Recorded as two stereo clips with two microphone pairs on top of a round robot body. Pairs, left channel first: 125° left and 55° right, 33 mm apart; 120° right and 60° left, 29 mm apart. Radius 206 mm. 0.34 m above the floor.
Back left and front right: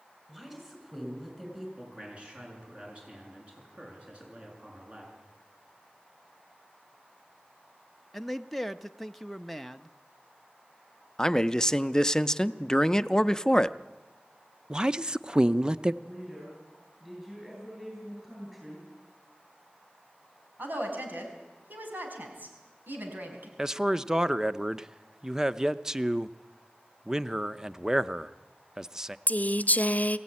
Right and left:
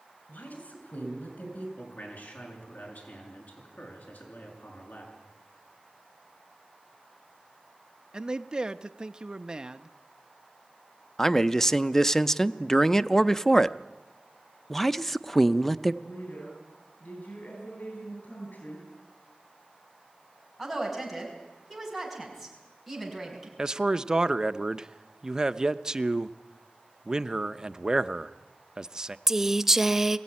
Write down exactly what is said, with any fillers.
Why does the queen let there be? Well, Grannis shyly put out his hand and took hers as it lay upon her lap. And they dared to think you were mad. I'm ready to sing this instant, during it, or before it. Why does the queen let there... Leader, did you ever live in the country? Although attentive, he was not tense, even during it. As for his daughter, Edward, you have yet to win her and wear her, as the saying. D J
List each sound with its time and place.
0.3 s a woman speaking: 135° right, 6.5 m
1.8 s a man speaking: 110° right, 7 m
8.1 s a man speaking: 35° left, 1.0 m
11.2 s a man speaking: 175° right, 0.8 m
14.7 s a woman speaking: 55° right, 0.8 m
16.0 s a woman speaking: 135° right, 9 m
20.6 s a woman speaking: 30° right, 5 m
23.6 s a man speaking: 5° left, 0.9 m
29.3 s a woman speaking: 135° left, 1.1 m